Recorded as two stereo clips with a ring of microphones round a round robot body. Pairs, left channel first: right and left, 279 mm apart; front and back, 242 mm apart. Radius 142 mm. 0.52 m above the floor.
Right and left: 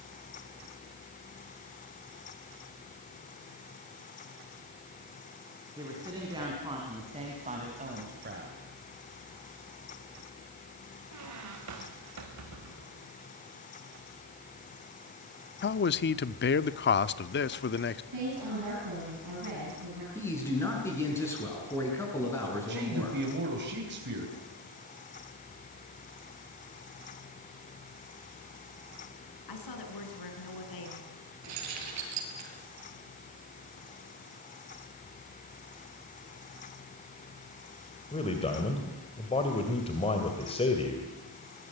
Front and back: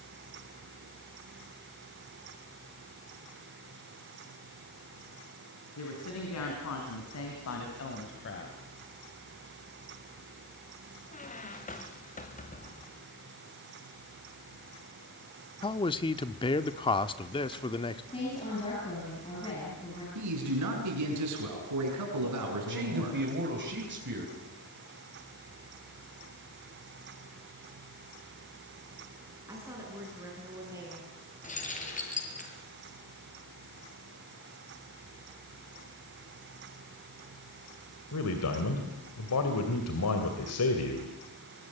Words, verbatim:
He was sitting down front in the same spot as Owen's crowd. How was he to bear the cost of this for the next? Peas do not begin to swell for a couple of hours or more. The immortal Shakespeare. I saw that Wordsworth more there. Really, Diamond, the body would need to mind what they say to you.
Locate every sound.
5.8 s a woman speaking: 10° left, 5.5 m; by 8.6 s 40° left, 2.5 m
11.1 s a squeak: 60° left, 3 m
15.6 s a man speaking: 60° right, 0.8 m
18.1 s a woman speaking: 65° left, 9.5 m
20.1 s a man speaking: 170° right, 6.5 m
22.7 s a man speaking: 140° left, 4 m
29.5 s a woman speaking: 100° right, 6 m
31.4 s keys jangling: 60° left, 7 m
38.1 s a man speaking: 20° right, 2.5 m